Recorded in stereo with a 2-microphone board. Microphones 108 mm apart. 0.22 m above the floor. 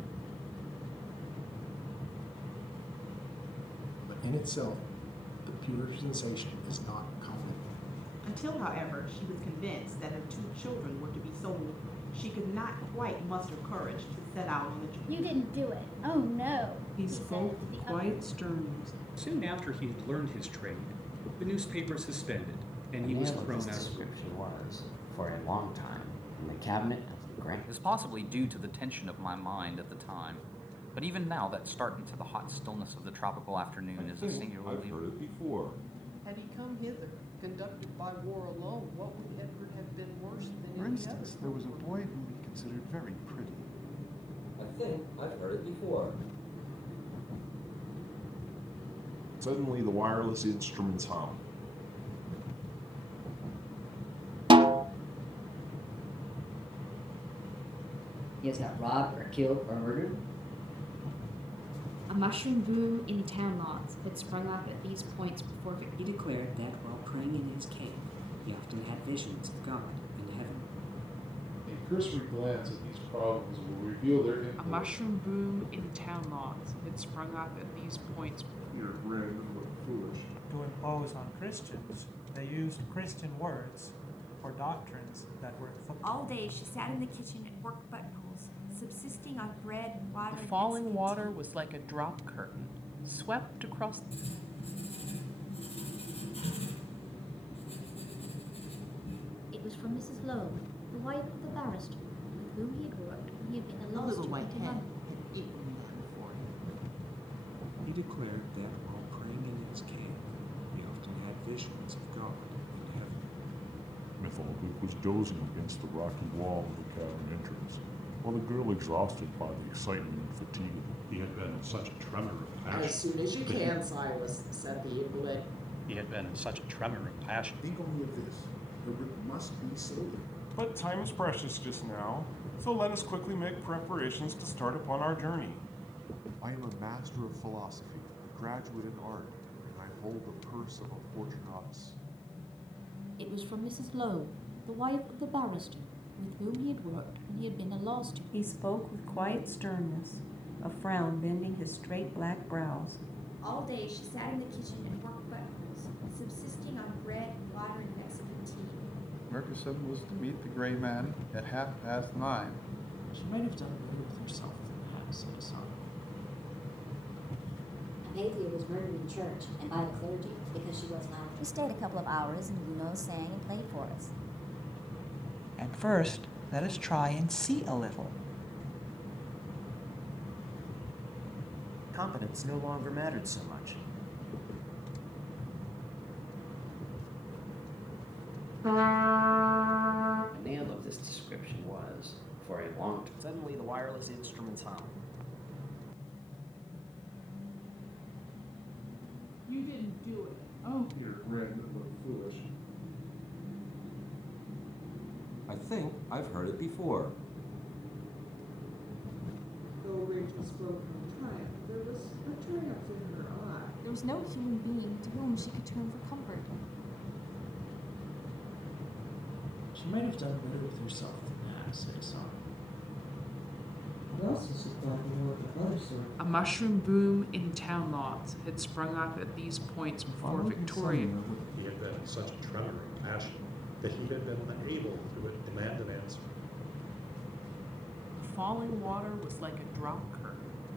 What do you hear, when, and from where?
4.1 s a man speaking: 45° left (ahead or behind), 2.5 m
8.2 s a woman speaking: 10° left (ahead or behind), 2 m
15.1 s a woman speaking: 20° right (ahead or behind), 1.1 m
17.0 s a woman speaking: 5° left (ahead or behind), 2.5 m
19.2 s a man speaking: 5° right (ahead or behind), 3 m
23.0 s a man speaking: 35° left (ahead or behind), 1.3 m
27.7 s a man speaking: 15° right (ahead or behind), 0.9 m
34.0 s a man speaking: 15° right (ahead or behind), 1.4 m
36.2 s a woman speaking: 35° right (ahead or behind), 1.6 m
40.8 s a man speaking: 10° left (ahead or behind), 1.4 m
44.6 s a man speaking: 80° left, 6 m
49.4 s a man speaking: 25° right (ahead or behind), 1.3 m
54.5 s a snare drum: 50° right (ahead or behind), 0.6 m
58.4 s a man speaking: 5° left (ahead or behind), 5.5 m
62.1 s a woman speaking: 55° right (ahead or behind), 1.9 m
66.0 s a man speaking: 50° right (ahead or behind), 2.5 m
71.7 s a man speaking: 5° right (ahead or behind), 3.5 m
74.6 s a woman speaking: 10° right (ahead or behind), 1.7 m
78.7 s a man speaking: 40° right (ahead or behind), 2 m
80.5 s a man speaking: 25° left (ahead or behind), 1.5 m
86.0 s a woman speaking: 20° left (ahead or behind), 2 m
90.3 s a woman speaking: 15° right (ahead or behind), 1.0 m
94.1 s writing: 70° left (ahead or behind), 4 m
99.5 s a woman speaking: 5° left (ahead or behind), 3 m
104.0 s a woman speaking: 35° right (ahead or behind), 1.7 m
107.9 s a man speaking: 55° right (ahead or behind), 1.7 m
114.2 s a man speaking: 30° right (ahead or behind), 1.2 m
121.1 s a man speaking: 25° right (ahead or behind), 1.6 m
122.7 s a woman speaking: 40° right (ahead or behind), 3 m
125.9 s a man speaking: 10° right (ahead or behind), 1.0 m
127.6 s a man speaking: 30° left (ahead or behind), 3 m
130.6 s a man speaking: 25° left (ahead or behind), 1.4 m
136.4 s a man speaking: 35° right (ahead or behind), 1.3 m
143.2 s a woman speaking: 50° right (ahead or behind), 1.6 m
148.3 s a woman speaking: 20° left (ahead or behind), 1.8 m
153.4 s a woman speaking: 35° left (ahead or behind), 3.5 m
159.3 s a man speaking: 15° left (ahead or behind), 1.3 m
163.1 s a man speaking: 40° left (ahead or behind), 2.5 m
168.0 s a woman speaking: 10° right (ahead or behind), 7.5 m
171.4 s a woman speaking: 30° right (ahead or behind), 1.1 m
175.6 s a woman speaking: 5° left (ahead or behind), 1.0 m
181.9 s a man speaking: 25° right (ahead or behind), 1.4 m
188.6 s a trumpet: 25° right (ahead or behind), 3 m
190.3 s a man speaking: 15° right (ahead or behind), 4.5 m
193.2 s a man speaking: 15° right (ahead or behind), 1.6 m
199.5 s a woman speaking: 25° left (ahead or behind), 1.7 m
200.9 s a man speaking: 50° left (ahead or behind), 4 m
205.5 s a man speaking: 30° left (ahead or behind), 1.5 m
209.8 s a woman speaking: 40° right (ahead or behind), 3 m
213.8 s a woman speaking: 30° left (ahead or behind), 1.5 m
219.8 s a man speaking: 45° left (ahead or behind), 4 m
224.2 s a woman speaking: 60° left (ahead or behind), 4 m
226.2 s a woman speaking: centre (ahead or behind), 2.0 m
230.1 s a man speaking: 40° left (ahead or behind), 1.3 m
231.6 s a man speaking: 40° right (ahead or behind), 3 m
238.2 s a woman speaking: 20° right (ahead or behind), 1.7 m